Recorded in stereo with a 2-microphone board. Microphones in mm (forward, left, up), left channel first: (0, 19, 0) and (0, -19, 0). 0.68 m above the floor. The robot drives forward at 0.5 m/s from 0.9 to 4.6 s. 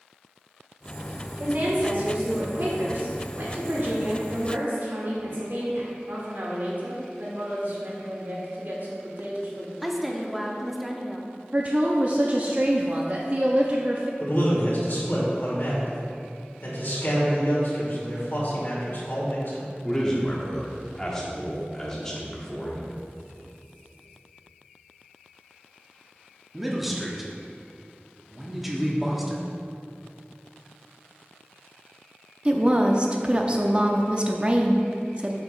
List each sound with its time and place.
1.4 s a woman speaking: 50° right (ahead or behind), 2.5 m; by 5.9 s 60° right (ahead or behind), 2 m
6.1 s a woman speaking: 55° right (ahead or behind), 2.5 m
9.8 s a woman speaking: centre (ahead or behind), 1.0 m
11.5 s a woman speaking: 40° right (ahead or behind), 0.6 m
14.2 s a man speaking: 55° left (ahead or behind), 2.5 m
19.8 s a man speaking: 10° left (ahead or behind), 1.1 m
26.5 s a man speaking: 5° right (ahead or behind), 1.3 m
32.5 s a woman speaking: 25° right (ahead or behind), 0.7 m